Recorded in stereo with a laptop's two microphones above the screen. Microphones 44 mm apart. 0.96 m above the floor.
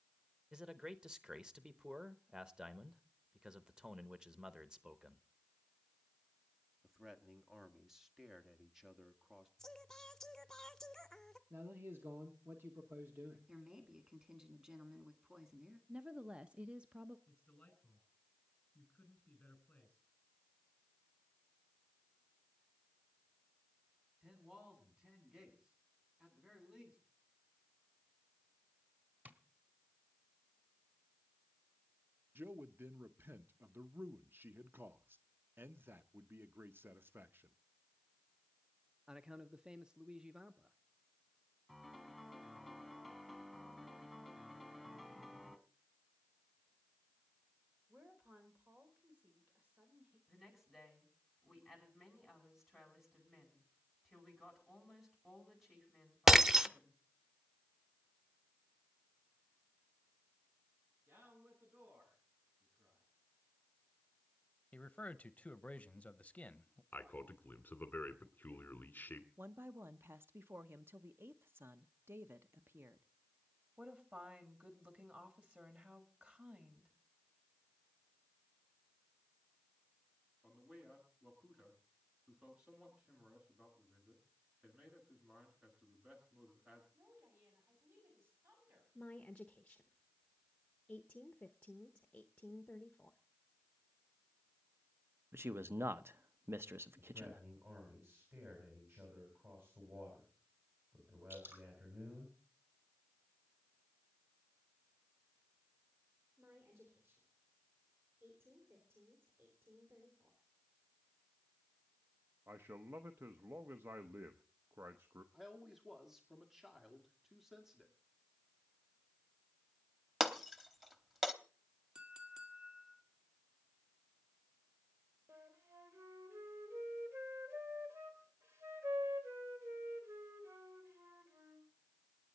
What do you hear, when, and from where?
0.5 s a man speaking: 15° right (ahead or behind), 0.7 m
6.8 s a man speaking: 10° right (ahead or behind), 1.6 m
9.6 s singing: 10° left (ahead or behind), 0.6 m
11.5 s a man speaking: 50° right (ahead or behind), 1.5 m
13.5 s a woman speaking: 20° right (ahead or behind), 1.7 m
15.9 s a woman speaking: 25° right (ahead or behind), 0.9 m
17.3 s a man speaking: 30° left (ahead or behind), 8 m
24.2 s a man speaking: 15° right (ahead or behind), 8 m
29.2 s tapping: 40° right (ahead or behind), 1.0 m
32.4 s a man speaking: 50° right (ahead or behind), 0.6 m
39.1 s a man speaking: 15° right (ahead or behind), 0.6 m
41.7 s a piano: 10° right (ahead or behind), 1.3 m
47.9 s a woman speaking: 45° right (ahead or behind), 4 m
50.3 s a woman speaking: 5° right (ahead or behind), 10 m
56.3 s breaking glass: 10° right (ahead or behind), 0.6 m
61.1 s a man speaking: 50° right (ahead or behind), 7 m
64.7 s a man speaking: 35° left (ahead or behind), 0.8 m
66.9 s a man speaking: 40° left (ahead or behind), 2.5 m
69.4 s a woman speaking: 55° right (ahead or behind), 0.7 m
73.8 s a woman speaking: 30° right (ahead or behind), 1.7 m
80.4 s a man speaking: 20° right (ahead or behind), 10 m
86.9 s a woman speaking: 60° right (ahead or behind), 5 m
89.0 s a woman speaking: 25° left (ahead or behind), 0.9 m
95.3 s a man speaking: 60° right (ahead or behind), 0.7 m
97.0 s a man speaking: 55° right (ahead or behind), 4.5 m
101.3 s dripping: 60° right (ahead or behind), 3 m
106.4 s a woman speaking: 60° right (ahead or behind), 3.5 m
112.5 s a man speaking: 60° right (ahead or behind), 0.8 m
115.3 s a man speaking: 10° right (ahead or behind), 2 m
120.2 s breaking glass: 5° right (ahead or behind), 0.8 m
122.0 s a clink: 20° right (ahead or behind), 1.9 m
125.3 s a flute: 80° right, 2.5 m